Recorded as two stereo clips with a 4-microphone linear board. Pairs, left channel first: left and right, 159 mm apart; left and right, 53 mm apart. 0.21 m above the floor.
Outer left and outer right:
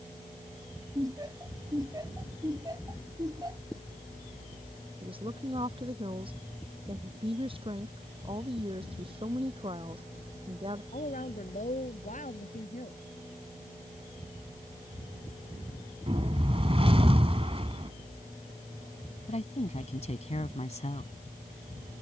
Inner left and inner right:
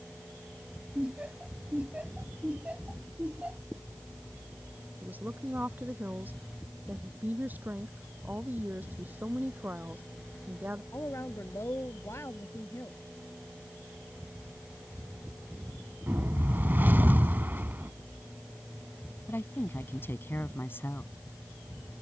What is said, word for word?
He was looking off to the hills that had been her strength all the years through so many trials, and gathered all around the low, wild-looking hills. But I think I can take care of myself.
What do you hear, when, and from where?
0.9 s laughter: 25° right (ahead or behind)
3.7 s a zipper: 5° left (ahead or behind)
5.0 s a woman speaking: 35° right (ahead or behind)
10.9 s a woman speaking: 55° left (ahead or behind)
16.1 s a whoosh: 40° right (ahead or behind)
19.3 s a woman speaking: 45° left (ahead or behind)